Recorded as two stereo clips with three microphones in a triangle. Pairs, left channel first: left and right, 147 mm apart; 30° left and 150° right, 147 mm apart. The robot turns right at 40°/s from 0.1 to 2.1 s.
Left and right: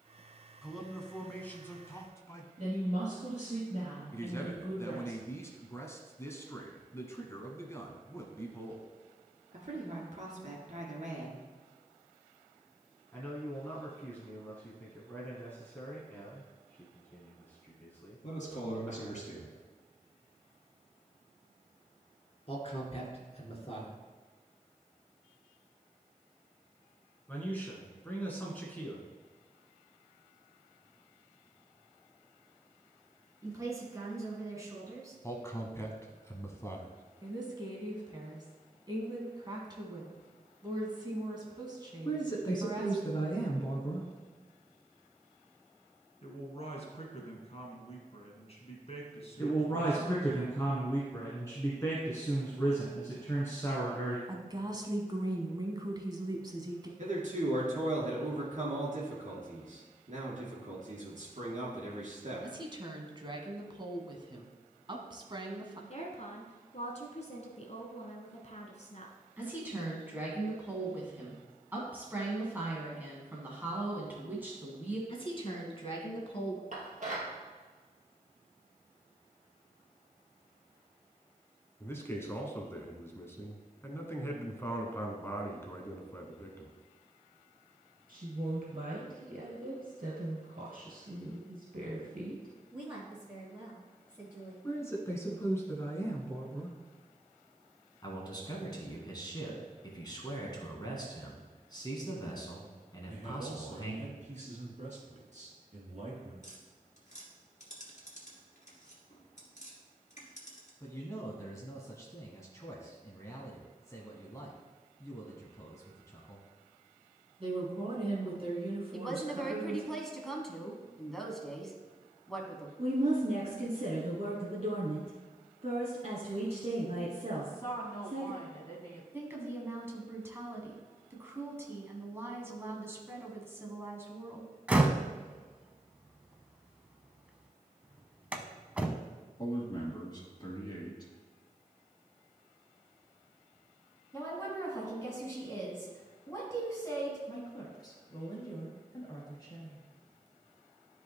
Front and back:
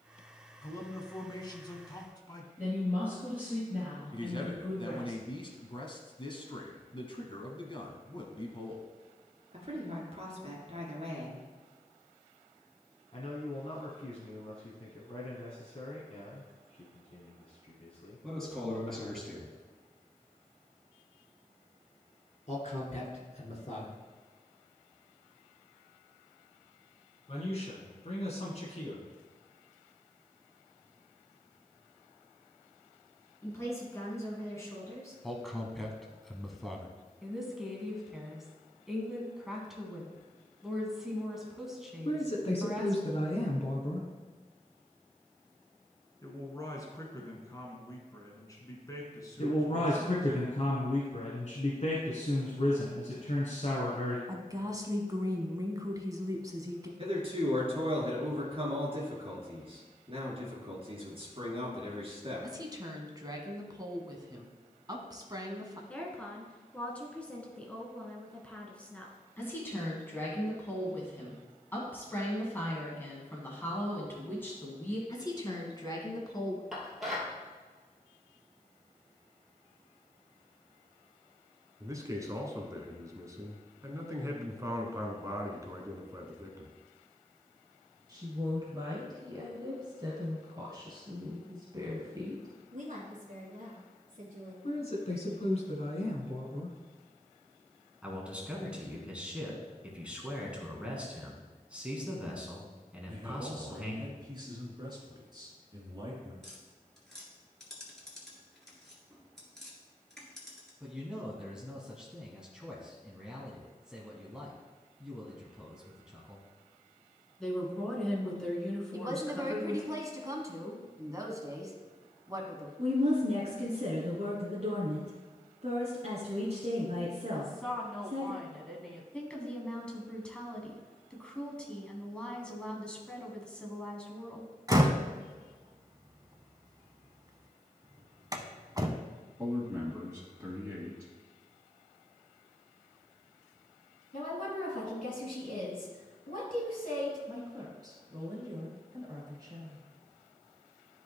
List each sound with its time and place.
0.6 s a man speaking: 10° right, 1.1 m; by 2.5 s 50° left, 1.1 m
2.6 s a woman speaking: 50° right, 3.5 m
4.1 s a man speaking: 35° left, 1.3 m
9.5 s a woman speaking: 115° right, 2.5 m
13.1 s a man speaking: 20° left, 1.5 m
18.2 s a man speaking: 120° left, 3 m
22.5 s a man speaking: 50° left, 2 m
27.3 s a man speaking: 15° left, 2 m
33.4 s a woman speaking: 35° right, 1.8 m
35.2 s a man speaking: 120° left, 1.0 m
37.2 s a woman speaking: 65° right, 1.8 m
42.0 s a woman speaking: 45° left, 1.3 m
46.2 s a man speaking: 85° left, 1.8 m
49.4 s a man speaking: 25° left, 1.6 m
54.3 s a woman speaking: 115° right, 1.1 m
57.0 s a man speaking: 105° right, 2.5 m
62.4 s a woman speaking: 115° right, 1.1 m
65.9 s a woman speaking: 110° left, 1.6 m
69.4 s a woman speaking: 30° right, 1.7 m
75.1 s a woman speaking: 75° left, 1.8 m
76.7 s dishes clattering: 65° right, 2.5 m
81.8 s a man speaking: 155° left, 1.3 m
88.1 s a woman speaking: 90° right, 2.5 m
92.7 s a woman speaking: 160° right, 2.5 m
94.6 s a woman speaking: 25° left, 1.9 m
98.0 s a man speaking: 135° left, 1.8 m
103.1 s a man speaking: 95° right, 2.5 m
106.4 s tapping: 115° left, 2.5 m
110.8 s a man speaking: 130° left, 1.2 m
117.4 s a woman speaking: 55° right, 2 m
118.9 s a woman speaking: 175° left, 1.3 m
122.8 s a woman speaking: 120° right, 1.7 m
127.3 s a woman speaking: 110° left, 1.1 m
129.1 s a woman speaking: 45° right, 1.3 m
134.7 s a door slam: 160° right, 0.7 m
139.4 s a man speaking: 140° left, 2.5 m
144.1 s a woman speaking: 20° left, 3.5 m
147.3 s a woman speaking: 150° left, 3 m